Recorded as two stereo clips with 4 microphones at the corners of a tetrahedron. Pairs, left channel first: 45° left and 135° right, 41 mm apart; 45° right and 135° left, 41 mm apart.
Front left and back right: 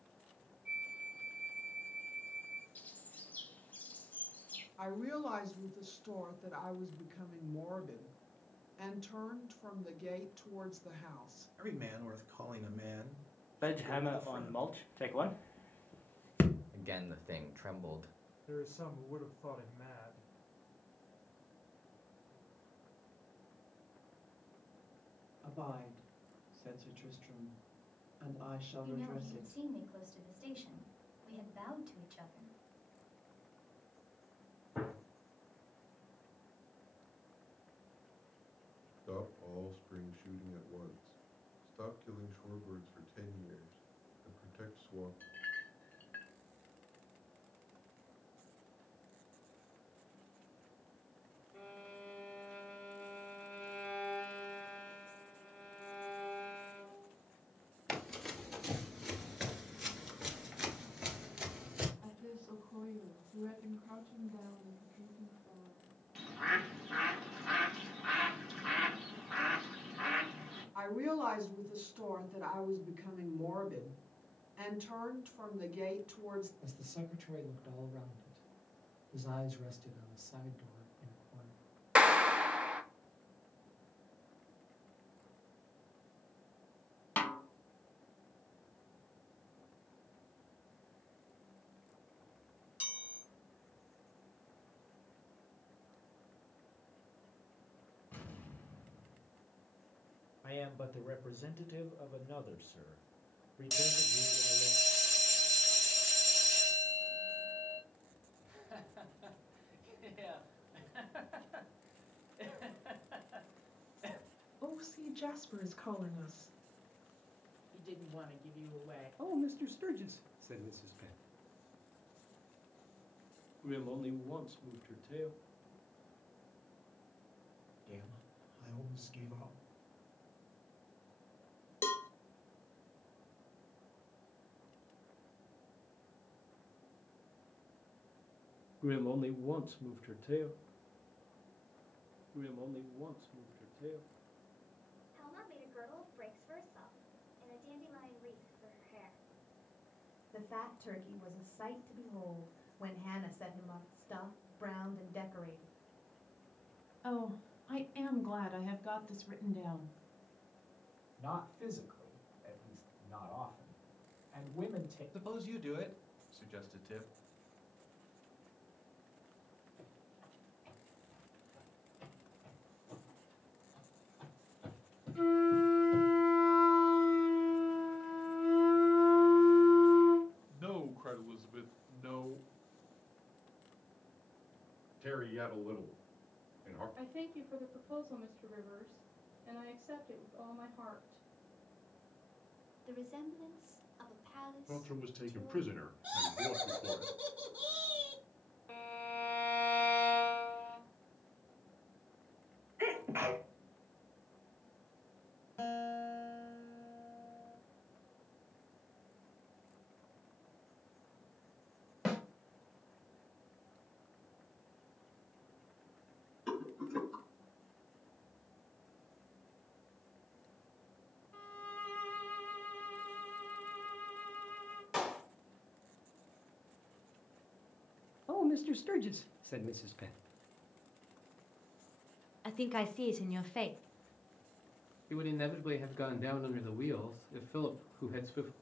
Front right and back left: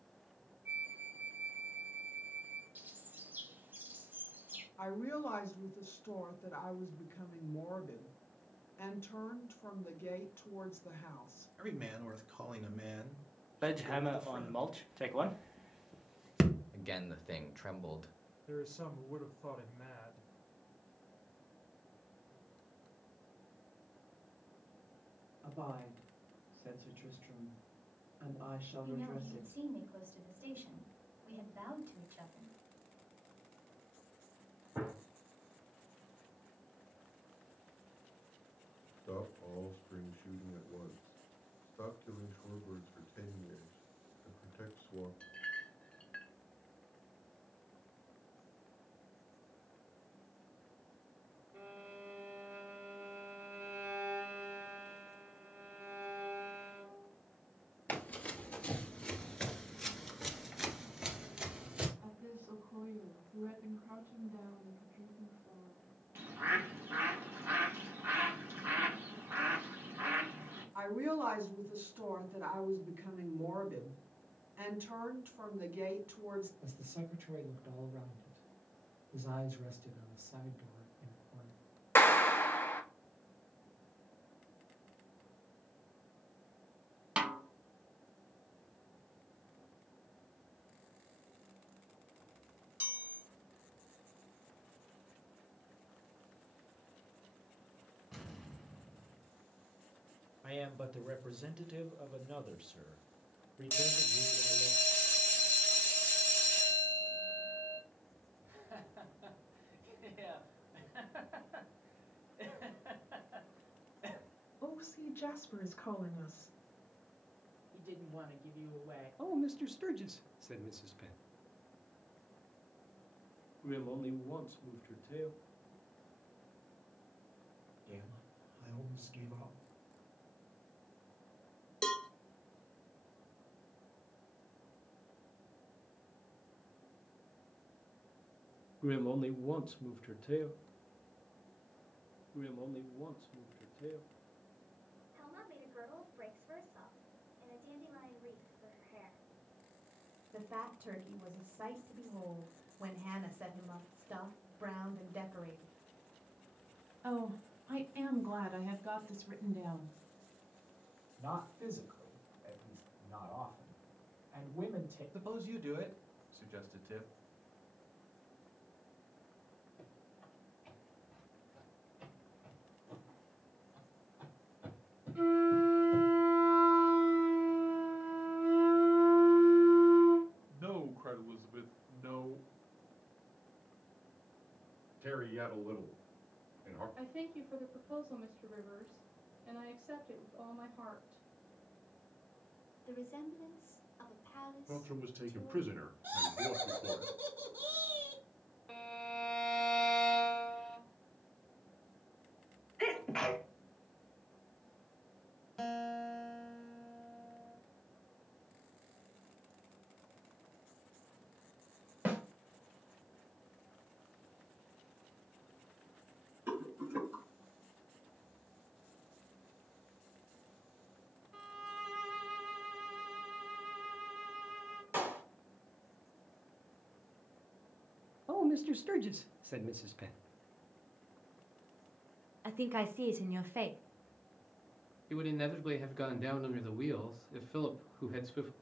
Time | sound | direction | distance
0.7 | a flute | 170° left | 2.5 m
2.8 | a bird | 95° left | 0.7 m
4.8 | a woman speaking | 40° right | 1.1 m
11.6 | a man speaking | 155° right | 0.8 m
13.6 | hammering | 60° left | 0.7 m
16.7 | a man speaking | 130° right | 0.9 m
18.5 | a man speaking | 35° left | 0.9 m
25.4 | a woman speaking | 160° left | 3.5 m
28.8 | a woman speaking | 155° left | 3.5 m
34.8 | a gunshot | 155° left | 2.5 m
39.1 | a man speaking | 30° right | 1.4 m
45.2 | a clink | 15° left | 0.5 m
51.5 | a violin | 115° left | 1.4 m
57.9 | running footsteps | 30° right | 1.8 m
62.0 | a woman speaking | 160° left | 3 m
66.2 | a bird | 135° left | 1.9 m
70.8 | a woman speaking | 165° left | 2.5 m
76.6 | a man speaking | 140° left | 3 m
82.0 | a clap | 70° right | 0.7 m
87.2 | a snare drum | 85° left | 0.8 m
92.8 | a chime | 165° left | 2.5 m
98.1 | an explosion | 50° left | 1.5 m
100.4 | a man speaking | 70° left | 1.0 m
103.7 | a bell | 45° right | 1.4 m
108.4 | laughter | 155° left | 1.6 m
114.6 | a woman speaking | 30° right | 1.0 m
117.7 | a woman speaking | 130° left | 3 m
119.2 | a man speaking | 145° right | 0.8 m
123.6 | a man speaking | 25° right | 1.2 m
127.9 | a man speaking | 130° left | 2 m
131.8 | a cowbell | 25° left | 0.5 m
138.8 | a man speaking | 20° left | 0.6 m
142.3 | a man speaking | 90° right | 0.6 m
145.1 | a woman speaking | 155° left | 4 m
150.3 | a woman speaking | 105° left | 1.2 m
157.0 | a woman speaking | 105° left | 1.5 m
161.2 | a man speaking | 155° left | 3 m
165.1 | a man speaking | 135° left | 1.3 m
169.8 | footsteps | 70° right | 1.5 m
175.2 | a flute | 140° left | 2.0 m
180.5 | a man speaking | 155° left | 0.7 m
185.0 | a man speaking | 150° left | 3 m
187.0 | a woman speaking | 175° right | 1.3 m
192.8 | a woman speaking | 55° right | 1.5 m
194.7 | a man speaking | 115° left | 1.4 m
196.0 | laughter | 165° left | 2 m
198.7 | a violin | 35° left | 1.0 m
202.8 | a sneeze | 120° right | 0.7 m
205.6 | a guitar | 35° left | 1.1 m
212.1 | a snare drum | 145° left | 1.7 m
216.5 | a rattle | 130° left | 3.5 m
221.3 | a violin | 70° left | 0.7 m
224.9 | a clap | 145° left | 3.5 m
228.3 | a man speaking | 90° left | 0.7 m
232.4 | a woman speaking | 115° left | 0.6 m
235.1 | a man speaking | 40° left | 0.7 m